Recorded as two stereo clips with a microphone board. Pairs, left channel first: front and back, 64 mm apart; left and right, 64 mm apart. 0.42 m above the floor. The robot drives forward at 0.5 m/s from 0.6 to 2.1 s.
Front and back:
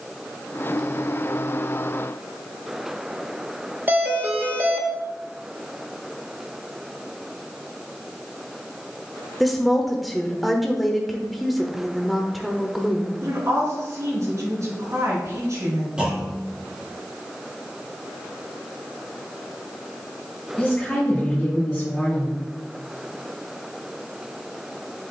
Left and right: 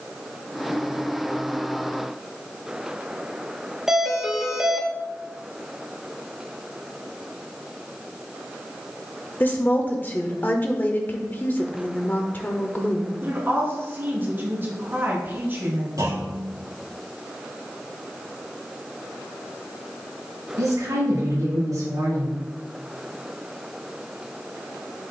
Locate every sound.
3.9 s a doorbell: 165° right, 1.9 m
9.4 s a woman speaking: 90° left, 1.1 m
13.2 s a woman speaking: 145° right, 4.5 m
16.0 s a clunk: 105° right, 4.5 m
20.6 s a woman speaking: 80° right, 5 m